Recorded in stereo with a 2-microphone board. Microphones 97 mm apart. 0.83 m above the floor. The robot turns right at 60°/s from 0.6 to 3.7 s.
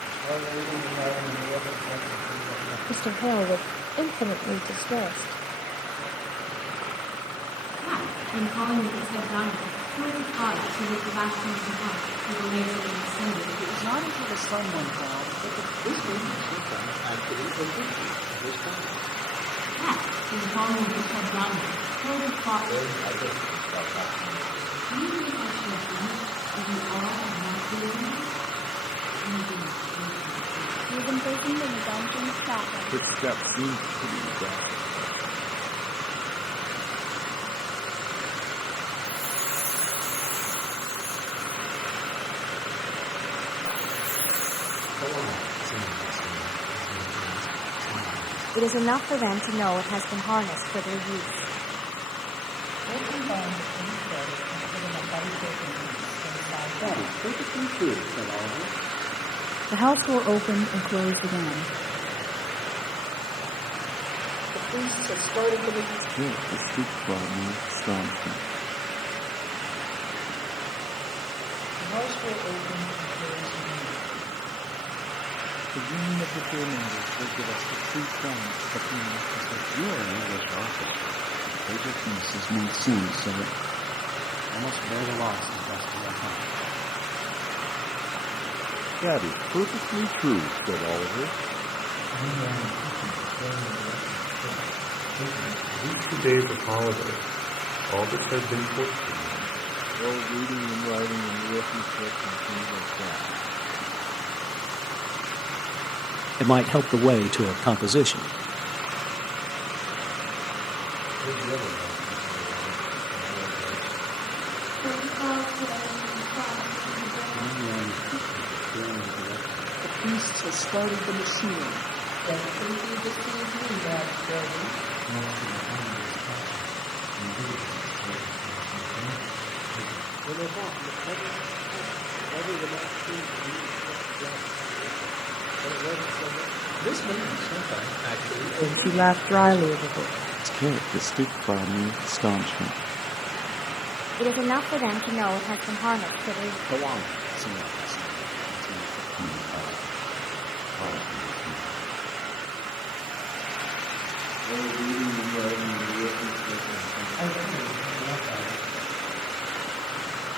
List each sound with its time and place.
0.2 s a man speaking: 120° right, 4.5 m; by 2.8 s 10° left, 4.5 m
2.9 s a woman speaking: 70° left, 0.7 m; by 5.4 s 120° left, 0.7 m
7.7 s a woman speaking: 5° right (ahead or behind), 9.5 m
13.6 s a woman speaking: 45° right (ahead or behind), 1.8 m
15.8 s a man speaking: 55° right (ahead or behind), 3 m
19.6 s a woman speaking: 10° right (ahead or behind), 7.5 m
22.7 s a man speaking: 60° left (ahead or behind), 5 m
24.9 s a woman speaking: 45° right (ahead or behind), 8 m
30.9 s a woman speaking: 15° right (ahead or behind), 1.5 m
32.9 s a man speaking: 20° right (ahead or behind), 0.8 m
39.0 s a chime: 85° right, 3.5 m
45.0 s a man speaking: 30° left (ahead or behind), 9 m
48.5 s a woman speaking: 25° left (ahead or behind), 0.9 m
52.9 s a woman speaking: 45° left (ahead or behind), 5 m
56.8 s a man speaking: 25° left (ahead or behind), 1.8 m
59.7 s a woman speaking: 20° right (ahead or behind), 0.9 m
64.5 s a woman speaking: 50° right (ahead or behind), 3 m
66.0 s a man speaking: 25° left (ahead or behind), 1.1 m
71.8 s a woman speaking: 45° left (ahead or behind), 3 m
75.7 s a man speaking: 35° right (ahead or behind), 0.8 m
79.7 s a man speaking: 15° left (ahead or behind), 0.9 m
82.0 s a man speaking: 40° left (ahead or behind), 0.9 m
84.5 s a man speaking: 45° right (ahead or behind), 1.3 m
89.0 s a man speaking: 20° left (ahead or behind), 0.5 m
92.1 s a man speaking: 70° left (ahead or behind), 3.5 m
95.8 s a man speaking: 20° right (ahead or behind), 2.5 m
99.9 s a man speaking: 45° left (ahead or behind), 0.7 m
106.4 s a man speaking: 5° left (ahead or behind), 0.5 m
111.2 s a man speaking: 20° right (ahead or behind), 4 m
114.8 s a woman speaking: 10° left (ahead or behind), 9 m
117.3 s a man speaking: 40° right (ahead or behind), 1.8 m
119.8 s a woman speaking: 45° right (ahead or behind), 1.6 m
122.2 s a woman speaking: 45° left (ahead or behind), 4 m
125.1 s a man speaking: 45° right (ahead or behind), 6.5 m
130.2 s a man speaking: 5° right (ahead or behind), 2.5 m
136.8 s a man speaking: centre (ahead or behind), 3 m
138.6 s a woman speaking: 20° left (ahead or behind), 0.7 m
140.4 s a man speaking: 5° right (ahead or behind), 0.5 m
144.2 s a woman speaking: 15° right (ahead or behind), 1.3 m
146.7 s a man speaking: 40° right (ahead or behind), 1.3 m
149.1 s a man speaking: 50° right (ahead or behind), 6.5 m
154.4 s a man speaking: 30° left (ahead or behind), 8.5 m
157.2 s a man speaking: 30° left (ahead or behind), 5 m